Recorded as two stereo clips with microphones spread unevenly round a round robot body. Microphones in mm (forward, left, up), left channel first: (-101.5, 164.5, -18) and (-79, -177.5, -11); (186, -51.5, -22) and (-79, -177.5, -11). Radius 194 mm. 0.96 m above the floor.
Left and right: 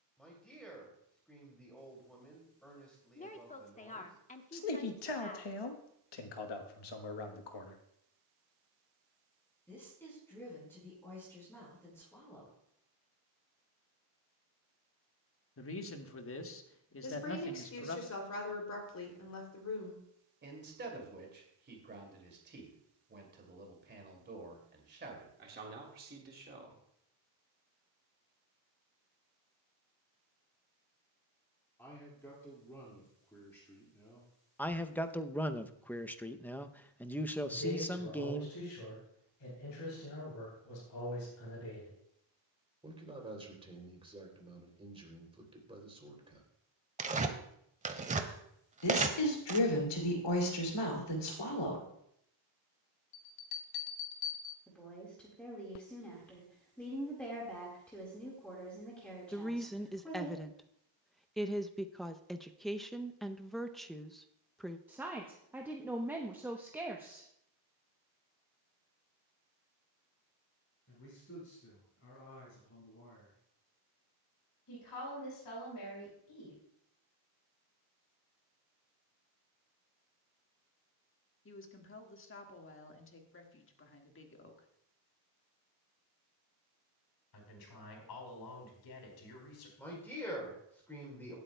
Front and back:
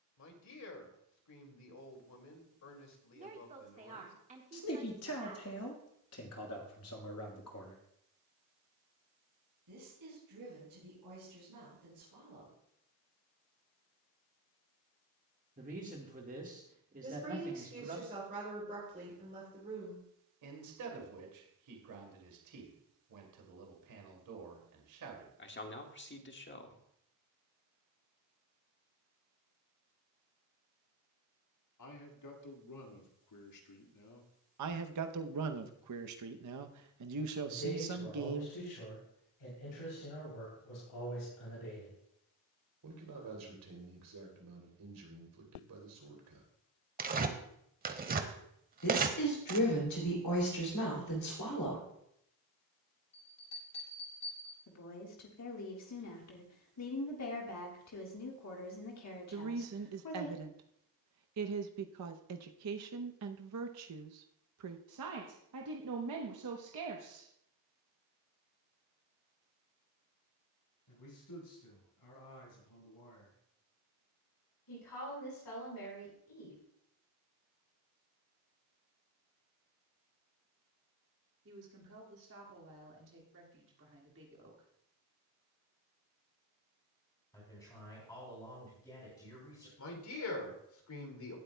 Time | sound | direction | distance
0.2 | a man speaking | 5° left | 2 m
3.1 | a woman speaking | 145° left | 1.0 m
4.5 | a man speaking | 75° left | 1.2 m
9.7 | a woman speaking | 175° left | 4.5 m
15.6 | a man speaking | 140° left | 1.2 m
17.0 | a woman speaking | 135° left | 3 m
20.4 | a man speaking | 145° right | 2.5 m
25.4 | a man speaking | 20° right | 1.5 m
31.8 | a man speaking | 10° left | 2.0 m
34.6 | a man speaking | straight behind | 0.7 m
37.5 | a man speaking | 50° left | 3 m
42.8 | a man speaking | 160° right | 3 m
47.0 | tearing paper | 135° right | 0.8 m
48.8 | a woman speaking | 75° left | 2.5 m
53.1 | a bell | 100° left | 1.1 m
54.7 | a woman speaking | 10° left | 1.5 m
59.3 | a woman speaking | straight behind | 0.6 m
64.9 | a woman speaking | 170° right | 0.9 m
70.9 | a man speaking | 35° left | 5.5 m
74.7 | a woman speaking | 55° left | 6 m
81.5 | a woman speaking | 145° left | 1.7 m
87.3 | a man speaking | 105° left | 4 m
89.8 | a man speaking | 10° left | 3 m